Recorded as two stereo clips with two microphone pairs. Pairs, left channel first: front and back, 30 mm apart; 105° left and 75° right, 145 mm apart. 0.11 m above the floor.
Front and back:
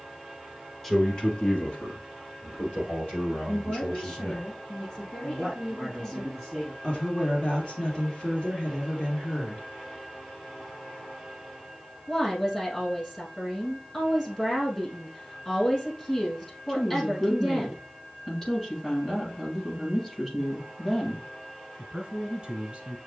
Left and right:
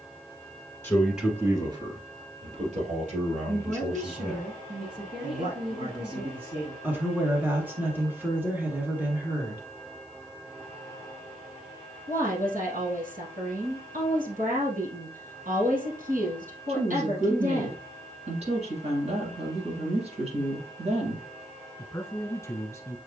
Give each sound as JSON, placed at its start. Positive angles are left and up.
{"t": 0.8, "sound": "a man speaking", "azimuth_deg": 50, "distance_m": 1.3}
{"t": 3.5, "sound": "a woman speaking", "azimuth_deg": 5, "distance_m": 1.1}
{"t": 5.2, "sound": "a man speaking", "azimuth_deg": -95, "distance_m": 2.0}
{"t": 6.8, "sound": "a woman speaking", "azimuth_deg": 0, "distance_m": 2.0}
{"t": 12.1, "sound": "a woman speaking", "azimuth_deg": -75, "distance_m": 3.0}
{"t": 16.7, "sound": "a woman speaking", "azimuth_deg": -75, "distance_m": 2.5}
{"t": 21.8, "sound": "a man speaking", "azimuth_deg": 155, "distance_m": 1.5}